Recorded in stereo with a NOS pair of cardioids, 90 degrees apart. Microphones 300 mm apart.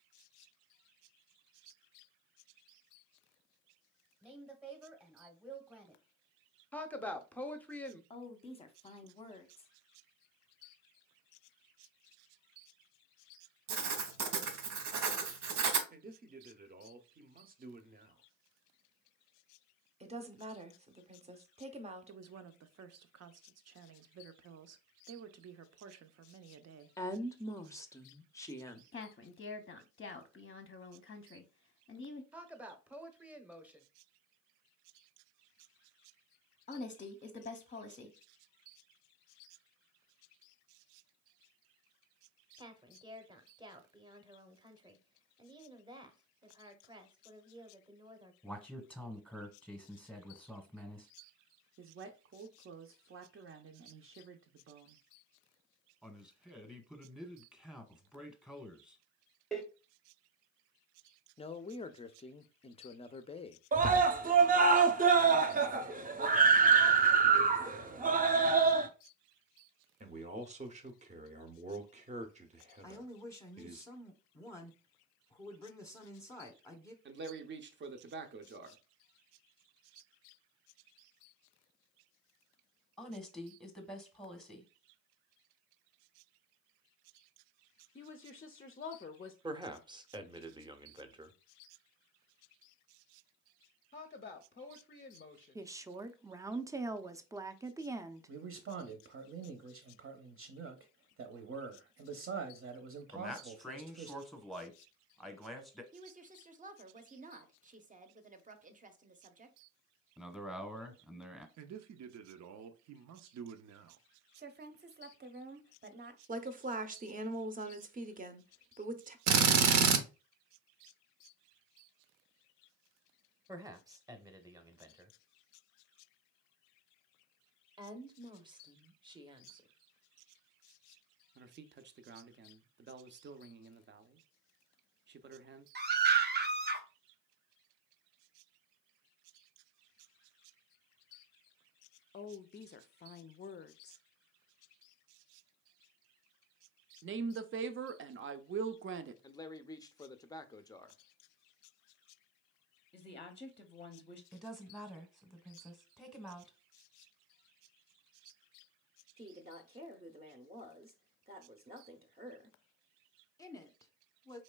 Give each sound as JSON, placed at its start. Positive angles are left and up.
{"t": 4.2, "sound": "a woman speaking", "azimuth_deg": -5, "distance_m": 0.9}
{"t": 6.7, "sound": "a woman speaking", "azimuth_deg": 5, "distance_m": 0.7}
{"t": 8.1, "sound": "a woman speaking", "azimuth_deg": 20, "distance_m": 0.8}
{"t": 13.7, "sound": "writing", "azimuth_deg": -70, "distance_m": 1.0}
{"t": 15.9, "sound": "a man speaking", "azimuth_deg": -30, "distance_m": 0.7}
{"t": 20.0, "sound": "a woman speaking", "azimuth_deg": -20, "distance_m": 0.8}
{"t": 22.1, "sound": "a woman speaking", "azimuth_deg": -55, "distance_m": 0.6}
{"t": 27.0, "sound": "a woman speaking", "azimuth_deg": 10, "distance_m": 0.6}
{"t": 28.9, "sound": "a woman speaking", "azimuth_deg": 35, "distance_m": 0.7}
{"t": 32.3, "sound": "a woman speaking", "azimuth_deg": -5, "distance_m": 0.8}
{"t": 36.7, "sound": "a woman speaking", "azimuth_deg": 25, "distance_m": 0.7}
{"t": 42.6, "sound": "a woman speaking", "azimuth_deg": -15, "distance_m": 0.9}
{"t": 48.4, "sound": "a man speaking", "azimuth_deg": 0, "distance_m": 1.0}
{"t": 51.8, "sound": "a woman speaking", "azimuth_deg": -45, "distance_m": 0.6}
{"t": 56.0, "sound": "a man speaking", "azimuth_deg": 0, "distance_m": 1.1}
{"t": 59.5, "sound": "a door slam", "azimuth_deg": 0, "distance_m": 0.8}
{"t": 61.4, "sound": "a man speaking", "azimuth_deg": 20, "distance_m": 0.5}
{"t": 63.7, "sound": "a scream", "azimuth_deg": -25, "distance_m": 0.8}
{"t": 70.0, "sound": "a man speaking", "azimuth_deg": -20, "distance_m": 0.7}
{"t": 72.8, "sound": "a man speaking", "azimuth_deg": 10, "distance_m": 0.9}
{"t": 77.0, "sound": "a man speaking", "azimuth_deg": -35, "distance_m": 0.6}
{"t": 83.0, "sound": "a woman speaking", "azimuth_deg": 0, "distance_m": 1.0}
{"t": 88.0, "sound": "a woman speaking", "azimuth_deg": 25, "distance_m": 0.5}
{"t": 89.4, "sound": "a man speaking", "azimuth_deg": -15, "distance_m": 0.7}
{"t": 93.9, "sound": "a woman speaking", "azimuth_deg": 30, "distance_m": 0.6}
{"t": 95.5, "sound": "a woman speaking", "azimuth_deg": -10, "distance_m": 0.5}
{"t": 98.3, "sound": "a man speaking", "azimuth_deg": -45, "distance_m": 0.8}
{"t": 103.1, "sound": "a man speaking", "azimuth_deg": 0, "distance_m": 1.0}
{"t": 105.9, "sound": "a woman speaking", "azimuth_deg": -25, "distance_m": 0.8}
{"t": 110.2, "sound": "a man speaking", "azimuth_deg": 0, "distance_m": 1.1}
{"t": 111.6, "sound": "a man speaking", "azimuth_deg": -60, "distance_m": 0.6}
{"t": 114.3, "sound": "a woman speaking", "azimuth_deg": -30, "distance_m": 0.8}
{"t": 116.3, "sound": "a woman speaking", "azimuth_deg": -25, "distance_m": 0.7}
{"t": 119.3, "sound": "a drill", "azimuth_deg": -60, "distance_m": 0.7}
{"t": 123.5, "sound": "a man speaking", "azimuth_deg": -10, "distance_m": 0.9}
{"t": 127.8, "sound": "a woman speaking", "azimuth_deg": -15, "distance_m": 0.9}
{"t": 131.3, "sound": "a man speaking", "azimuth_deg": -35, "distance_m": 0.5}
{"t": 135.8, "sound": "a scream", "azimuth_deg": -30, "distance_m": 0.8}
{"t": 142.1, "sound": "a woman speaking", "azimuth_deg": 35, "distance_m": 0.5}
{"t": 147.0, "sound": "a woman speaking", "azimuth_deg": -40, "distance_m": 0.6}
{"t": 149.2, "sound": "a man speaking", "azimuth_deg": 15, "distance_m": 0.5}
{"t": 152.9, "sound": "a woman speaking", "azimuth_deg": 20, "distance_m": 0.7}
{"t": 154.3, "sound": "a woman speaking", "azimuth_deg": 0, "distance_m": 1.0}
{"t": 159.2, "sound": "a woman speaking", "azimuth_deg": -20, "distance_m": 0.7}
{"t": 163.4, "sound": "a woman speaking", "azimuth_deg": 10, "distance_m": 0.8}